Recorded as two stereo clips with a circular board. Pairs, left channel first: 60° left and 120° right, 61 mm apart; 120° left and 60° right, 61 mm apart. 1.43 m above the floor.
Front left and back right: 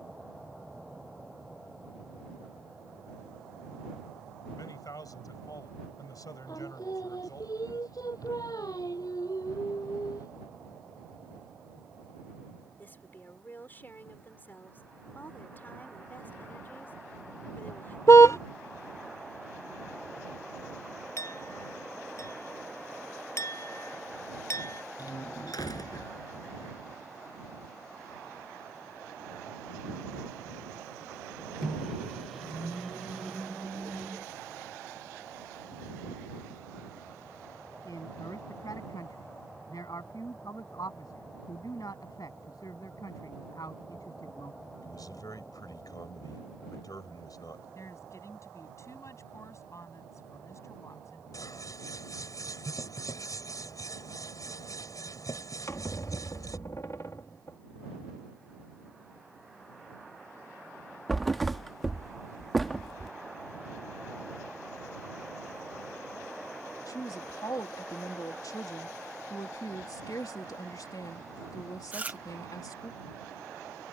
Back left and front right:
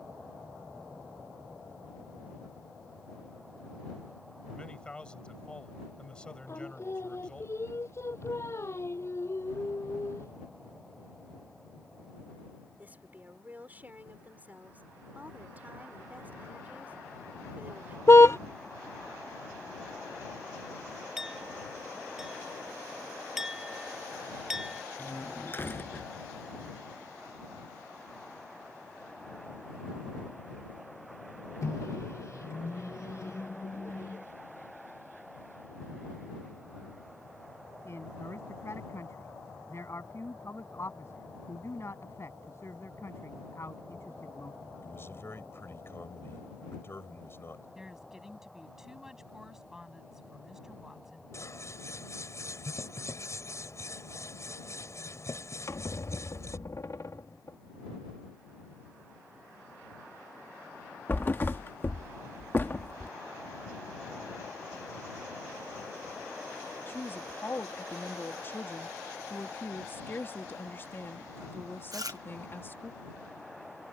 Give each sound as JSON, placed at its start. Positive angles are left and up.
{"t": 4.5, "sound": "a man speaking", "azimuth_deg": 45}
{"t": 6.5, "sound": "singing", "azimuth_deg": 75}
{"t": 12.8, "sound": "a woman speaking", "azimuth_deg": 0}
{"t": 18.1, "sound": "a car horn", "azimuth_deg": 85}
{"t": 21.2, "sound": "a clink", "azimuth_deg": 25}
{"t": 25.0, "sound": "a door slam", "azimuth_deg": 65}
{"t": 31.6, "sound": "a microwave", "azimuth_deg": 155}
{"t": 37.9, "sound": "a man speaking", "azimuth_deg": 75}
{"t": 44.8, "sound": "a man speaking", "azimuth_deg": 70}
{"t": 47.8, "sound": "a woman speaking", "azimuth_deg": 25}
{"t": 51.3, "sound": "scissors", "azimuth_deg": 85}
{"t": 55.7, "sound": "a squeak", "azimuth_deg": 95}
{"t": 61.1, "sound": "a thud", "azimuth_deg": 145}
{"t": 66.9, "sound": "a woman speaking", "azimuth_deg": 70}
{"t": 71.9, "sound": "chewing", "azimuth_deg": -55}